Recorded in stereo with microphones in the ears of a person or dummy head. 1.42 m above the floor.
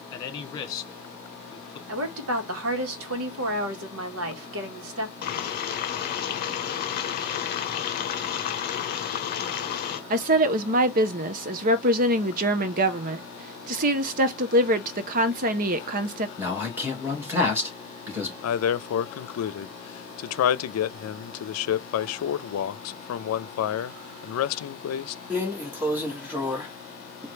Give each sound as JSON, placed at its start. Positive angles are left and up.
{"t": 0.1, "sound": "a man speaking", "side_deg": 30, "distance_m": 1.4}
{"t": 1.9, "sound": "a woman speaking", "side_deg": -75, "distance_m": 1.5}
{"t": 5.2, "sound": "boiling", "side_deg": 45, "distance_m": 1.0}
{"t": 10.1, "sound": "a woman speaking", "side_deg": -40, "distance_m": 0.6}
{"t": 16.4, "sound": "a man speaking", "side_deg": -5, "distance_m": 2.5}
{"t": 18.4, "sound": "a man speaking", "side_deg": 85, "distance_m": 0.6}
{"t": 25.3, "sound": "a drawer", "side_deg": -5, "distance_m": 1.1}